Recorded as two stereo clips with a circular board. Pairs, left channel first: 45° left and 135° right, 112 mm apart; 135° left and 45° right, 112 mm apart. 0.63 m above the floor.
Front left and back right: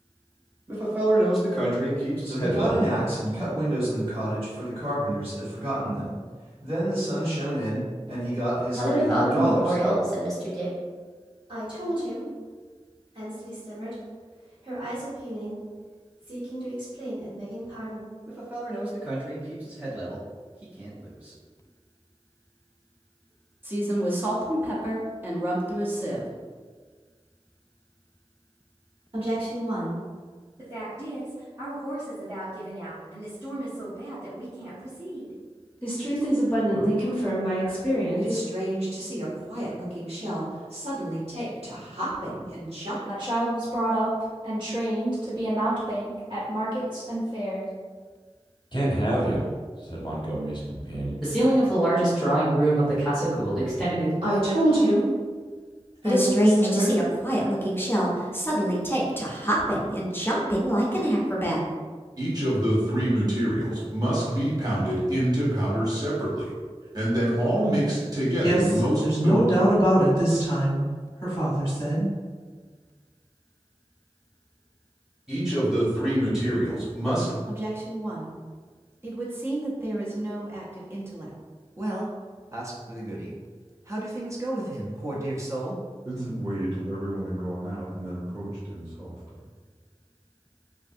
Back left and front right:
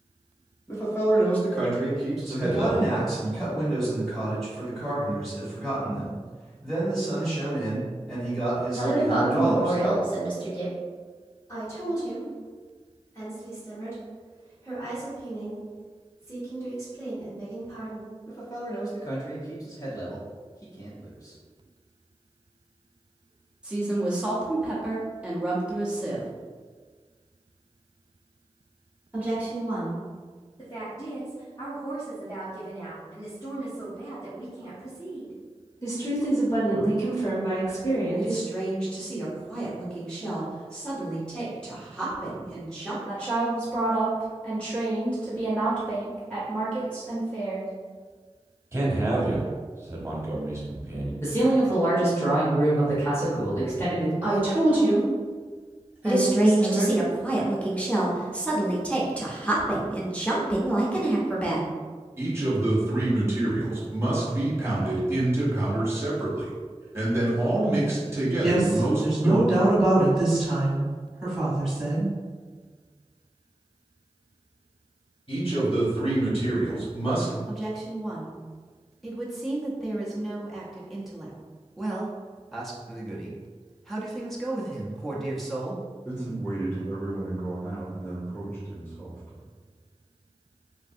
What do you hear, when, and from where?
0.7 s a man speaking: 170° left, 0.9 m; by 2.9 s 15° left, 1.0 m
2.2 s a man speaking: 135° right, 1.9 m
8.8 s a woman speaking: 130° left, 1.3 m
11.5 s a woman speaking: 165° right, 2.0 m
18.3 s a man speaking: 155° left, 0.6 m
23.6 s a woman speaking: 110° right, 0.6 m
29.1 s a woman speaking: 120° right, 1.4 m
30.6 s a woman speaking: 175° left, 0.9 m
35.8 s a woman speaking: 115° left, 0.7 m
38.2 s a woman speaking: 145° right, 1.3 m
43.1 s a woman speaking: 150° right, 1.5 m
48.7 s a man speaking: 15° left, 0.8 m
51.2 s a man speaking: 130° left, 1.0 m
54.2 s a woman speaking: 115° right, 1.8 m
56.0 s a woman speaking: 75° left, 0.5 m
62.2 s a man speaking: 100° right, 1.0 m
68.4 s a woman speaking: 30° left, 1.0 m
75.3 s a man speaking: 140° left, 1.7 m
77.5 s a woman speaking: 135° right, 0.6 m
81.8 s a man speaking: 140° right, 0.5 m
86.0 s a man speaking: 170° right, 1.2 m